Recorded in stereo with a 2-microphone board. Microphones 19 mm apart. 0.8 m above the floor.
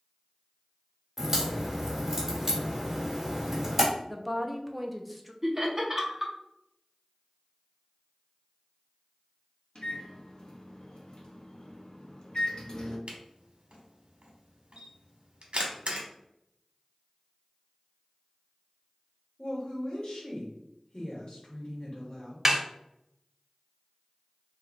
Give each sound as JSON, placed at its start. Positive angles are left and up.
{"t": 1.2, "sound": "a crack", "side_deg": -15, "distance_m": 1.6}
{"t": 4.1, "sound": "a woman speaking", "side_deg": 5, "distance_m": 0.5}
{"t": 5.4, "sound": "laughter", "side_deg": -20, "distance_m": 0.7}
{"t": 9.8, "sound": "a microwave", "side_deg": 50, "distance_m": 0.8}
{"t": 13.1, "sound": "a camera shutter", "side_deg": -80, "distance_m": 1.1}
{"t": 19.4, "sound": "a woman speaking", "side_deg": 65, "distance_m": 1.7}
{"t": 22.4, "sound": "a snare drum", "side_deg": -25, "distance_m": 0.5}